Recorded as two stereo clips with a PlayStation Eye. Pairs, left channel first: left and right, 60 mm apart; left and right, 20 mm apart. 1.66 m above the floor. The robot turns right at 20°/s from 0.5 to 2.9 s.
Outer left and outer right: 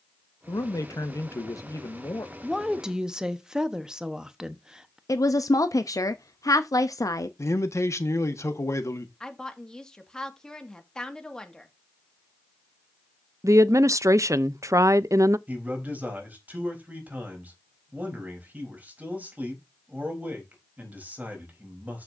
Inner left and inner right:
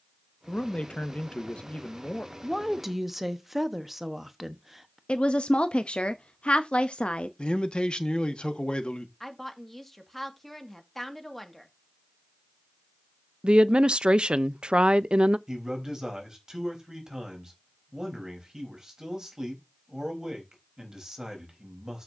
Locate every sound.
0.5 s a man speaking: 85° left, 1.4 m; by 2.3 s 120° left, 1.4 m
2.4 s a woman speaking: 5° right (ahead or behind), 1.1 m; by 5.0 s 15° right (ahead or behind), 1.1 m
5.1 s a woman speaking: 70° left (ahead or behind), 0.7 m
7.4 s a man speaking: 55° left (ahead or behind), 1.5 m
9.2 s a woman speaking: 10° left (ahead or behind), 1.9 m
13.4 s a woman speaking: 65° right (ahead or behind), 0.6 m
15.5 s a man speaking: 30° right (ahead or behind), 4 m